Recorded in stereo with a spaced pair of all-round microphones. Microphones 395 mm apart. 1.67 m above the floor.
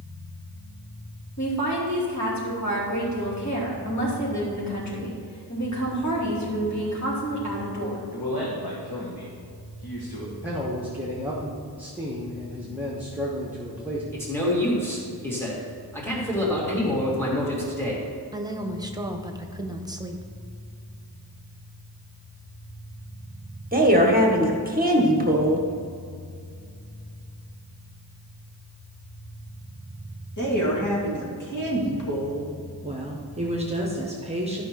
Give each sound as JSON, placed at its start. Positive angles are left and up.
{"t": 1.4, "sound": "a woman speaking", "side_deg": 45, "distance_m": 3.0}
{"t": 8.1, "sound": "a man speaking", "side_deg": 70, "distance_m": 1.5}
{"t": 10.4, "sound": "a man speaking", "side_deg": -5, "distance_m": 1.2}
{"t": 14.1, "sound": "a man speaking", "side_deg": 5, "distance_m": 2.5}
{"t": 18.3, "sound": "a woman speaking", "side_deg": -10, "distance_m": 0.9}
{"t": 23.7, "sound": "a woman speaking", "side_deg": -20, "distance_m": 1.5}
{"t": 30.4, "sound": "a woman speaking", "side_deg": 50, "distance_m": 2.5}
{"t": 32.8, "sound": "a woman speaking", "side_deg": -15, "distance_m": 1.1}